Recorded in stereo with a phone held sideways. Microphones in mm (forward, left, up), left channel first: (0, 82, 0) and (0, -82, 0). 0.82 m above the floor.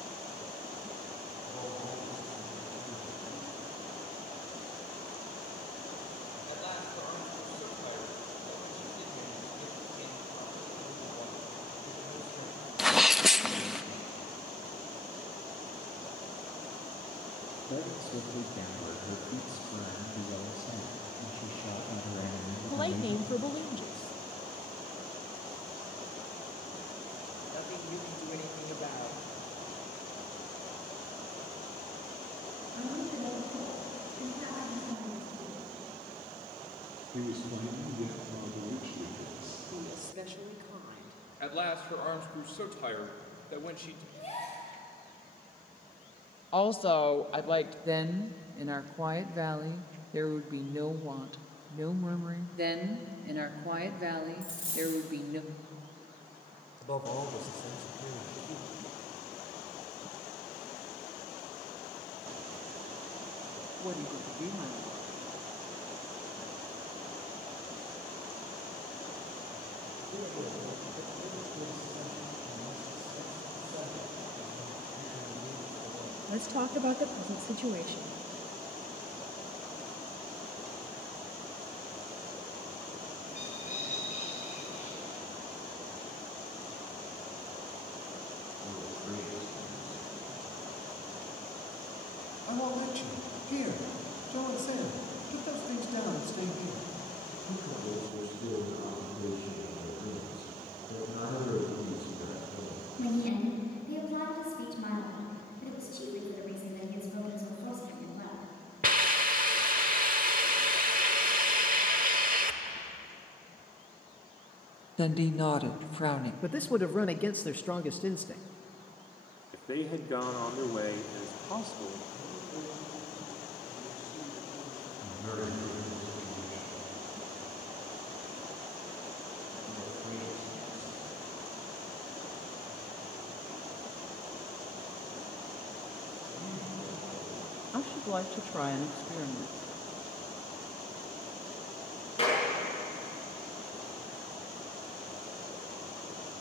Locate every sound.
1.4 s a man speaking: 25° left (ahead or behind), 6 m
6.5 s a man speaking: 45° left (ahead or behind), 3.5 m
12.8 s a sneeze: centre (ahead or behind), 0.6 m
17.7 s a man speaking: 50° left (ahead or behind), 1.5 m
22.7 s a woman speaking: 30° left (ahead or behind), 0.6 m
27.5 s a woman speaking: 70° left (ahead or behind), 1.9 m
32.8 s a woman speaking: 50° right (ahead or behind), 9 m
37.1 s a man speaking: 65° right (ahead or behind), 2.5 m
39.7 s a woman speaking: 50° right (ahead or behind), 2 m
41.4 s a man speaking: 60° left (ahead or behind), 1.7 m
44.1 s a gasp: 45° left (ahead or behind), 4.5 m
46.5 s a woman speaking: 35° left (ahead or behind), 0.6 m
47.8 s a woman speaking: 20° right (ahead or behind), 0.7 m
52.6 s a woman speaking: 70° right (ahead or behind), 1.3 m
54.4 s a dropped coin: 30° left (ahead or behind), 9.5 m
56.8 s a man speaking: 55° left (ahead or behind), 2 m
63.8 s a woman speaking: 20° right (ahead or behind), 1.1 m
70.0 s a man speaking: 55° right (ahead or behind), 3 m
76.3 s a woman speaking: 65° right (ahead or behind), 1.0 m
83.3 s a bird: 50° left (ahead or behind), 6 m
88.6 s a man speaking: 10° right (ahead or behind), 6.5 m
92.5 s a man speaking: 50° left (ahead or behind), 2.5 m
97.5 s a man speaking: 85° left, 8.5 m
103.0 s a woman speaking: 75° left (ahead or behind), 7 m
108.8 s a hiss: 60° right (ahead or behind), 1.1 m
115.0 s a woman speaking: 35° left (ahead or behind), 0.7 m
116.4 s a man speaking: 10° left (ahead or behind), 0.6 m
119.5 s a man speaking: 25° left (ahead or behind), 1.3 m
122.1 s a man speaking: 55° left (ahead or behind), 10 m
125.0 s a man speaking: 15° left (ahead or behind), 8 m
129.7 s a man speaking: 45° right (ahead or behind), 5.5 m
136.2 s a man speaking: 60° left (ahead or behind), 9.5 m
137.7 s a woman speaking: 10° left (ahead or behind), 0.7 m
142.2 s a clap: 35° left (ahead or behind), 9.5 m